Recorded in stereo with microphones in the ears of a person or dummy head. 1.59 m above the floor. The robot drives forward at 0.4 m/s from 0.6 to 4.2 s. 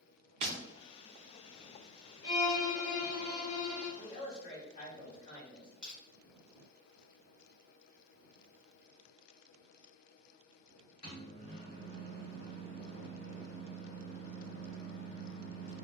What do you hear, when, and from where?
0.4 s tapping: 40° right (ahead or behind), 0.6 m
2.2 s a violin: 40° left (ahead or behind), 1.3 m; by 3.9 s 25° left (ahead or behind), 1.9 m
4.0 s a man speaking: 40° left (ahead or behind), 1.8 m
5.8 s crushing: centre (ahead or behind), 0.7 m
11.0 s a microwave: 45° left (ahead or behind), 1.4 m